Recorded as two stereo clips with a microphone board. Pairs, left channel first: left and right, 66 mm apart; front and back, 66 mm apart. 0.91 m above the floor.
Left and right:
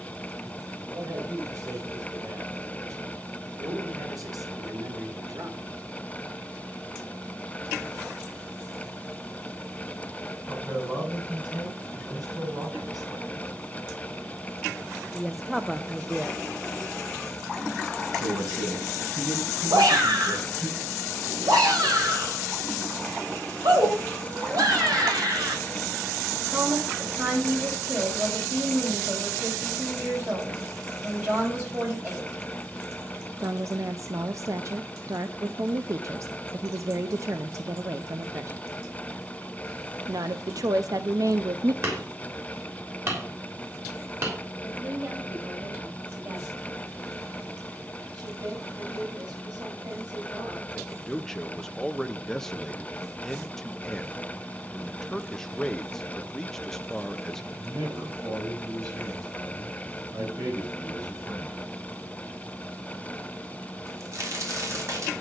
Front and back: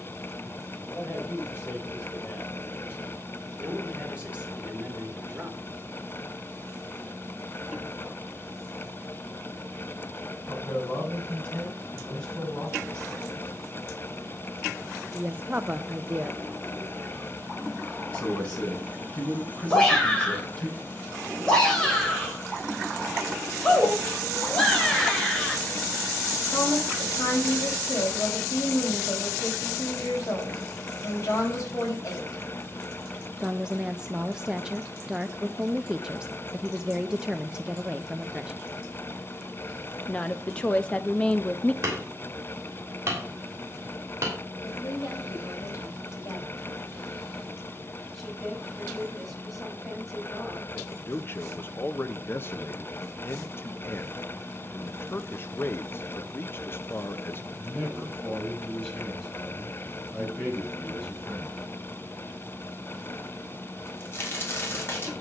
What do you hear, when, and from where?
0.9 s a man speaking: 55° right, 4 m
3.6 s a man speaking: 110° right, 3.5 m
10.4 s a man speaking: 75° right, 7 m
15.1 s a woman speaking: 175° right, 0.5 m
18.1 s a man speaking: 70° right, 6.5 m
19.7 s a shout: 75° right, 4 m
26.5 s a woman speaking: 40° right, 5 m
33.4 s a woman speaking: 105° right, 0.5 m
40.1 s a woman speaking: 70° right, 0.8 m
41.8 s hammering: 135° right, 3 m
44.6 s a woman speaking: 40° right, 4 m
48.1 s a woman speaking: 85° right, 5 m
50.8 s a man speaking: 10° left, 0.6 m
57.5 s a man speaking: 75° right, 4.5 m
63.9 s a crack: 55° right, 3 m